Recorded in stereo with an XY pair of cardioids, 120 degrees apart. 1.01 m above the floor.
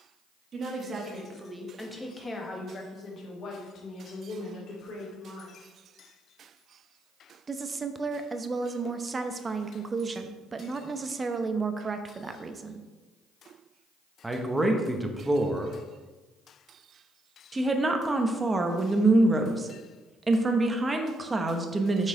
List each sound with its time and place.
0.5 s a woman speaking: 40° right, 1.8 m; by 5.5 s 70° left, 3.5 m
7.5 s a woman speaking: 25° right, 0.6 m
14.2 s a man speaking: 10° right, 0.8 m
17.5 s a woman speaking: 20° right, 0.8 m